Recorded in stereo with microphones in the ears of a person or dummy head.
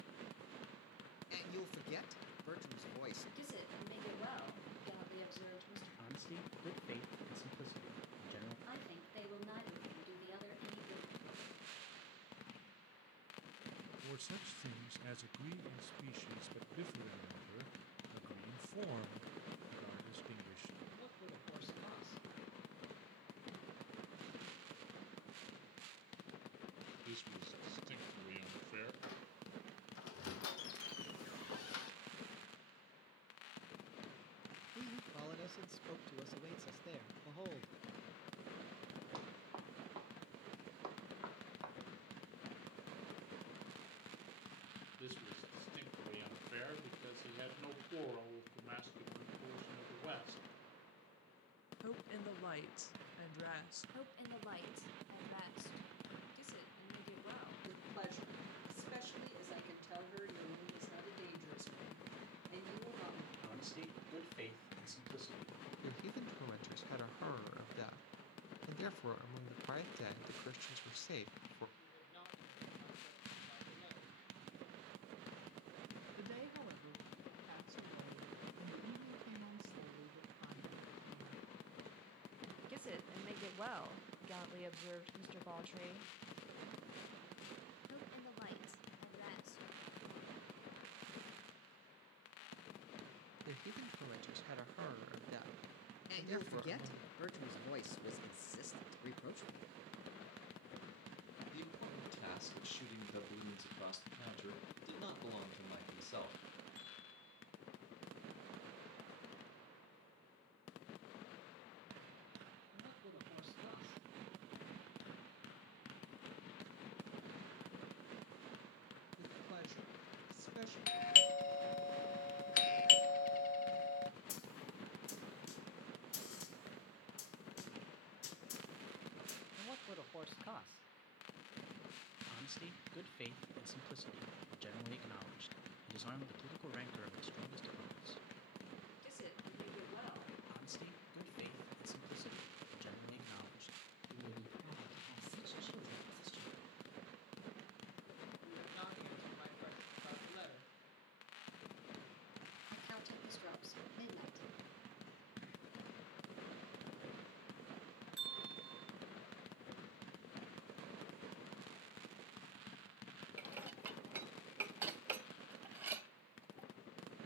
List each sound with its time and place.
1.3 s a man speaking: 75° left (ahead or behind), 0.7 m
3.4 s a woman speaking: 20° left (ahead or behind), 2.5 m
6.0 s a man speaking: 15° left (ahead or behind), 0.7 m
8.7 s a woman speaking: 15° right (ahead or behind), 3.5 m
14.0 s a man speaking: 70° right (ahead or behind), 0.8 m
20.9 s a man speaking: 55° left (ahead or behind), 3.5 m
27.1 s a man speaking: 45° right (ahead or behind), 1.0 m
29.0 s a squeak: 80° left, 1.2 m
34.8 s a man speaking: centre (ahead or behind), 0.5 m
39.1 s knocking: 25° right (ahead or behind), 2.5 m
45.0 s a man speaking: 15° right (ahead or behind), 3 m
51.8 s a woman speaking: 65° left (ahead or behind), 0.6 m
53.9 s a woman speaking: 80° left, 1.3 m
56.4 s a woman speaking: 80° left, 2 m
57.7 s a woman speaking: 15° right (ahead or behind), 4 m
63.4 s a man speaking: 5° left (ahead or behind), 7 m
65.8 s a man speaking: 75° left (ahead or behind), 0.7 m
71.8 s a woman speaking: 40° left (ahead or behind), 3 m
76.2 s a woman speaking: 85° right, 1.0 m
82.7 s a woman speaking: 5° right (ahead or behind), 0.8 m
87.9 s a woman speaking: 60° left (ahead or behind), 0.7 m
93.5 s a man speaking: 70° right (ahead or behind), 0.8 m
96.1 s a man speaking: 55° left (ahead or behind), 0.5 m
101.5 s a man speaking: 40° left (ahead or behind), 3.5 m
106.8 s a bell: 45° left (ahead or behind), 4.5 m
112.7 s a man speaking: 45° right (ahead or behind), 3 m
119.2 s a woman speaking: 65° right (ahead or behind), 1.1 m
120.9 s a doorbell: 35° left (ahead or behind), 0.5 m
124.3 s a snare drum: 60° left (ahead or behind), 1.1 m
129.6 s a man speaking: 10° right (ahead or behind), 1.0 m
132.3 s a man speaking: 5° left (ahead or behind), 0.7 m
139.0 s a woman speaking: 45° left (ahead or behind), 5 m
140.5 s a man speaking: 85° left, 1.5 m
144.1 s a woman speaking: 30° right (ahead or behind), 2.5 m
148.4 s a woman speaking: 75° left (ahead or behind), 3.5 m
152.7 s a woman speaking: 80° left, 2 m
158.2 s a bell: centre (ahead or behind), 7 m
163.4 s dishes clattering: 10° right (ahead or behind), 0.8 m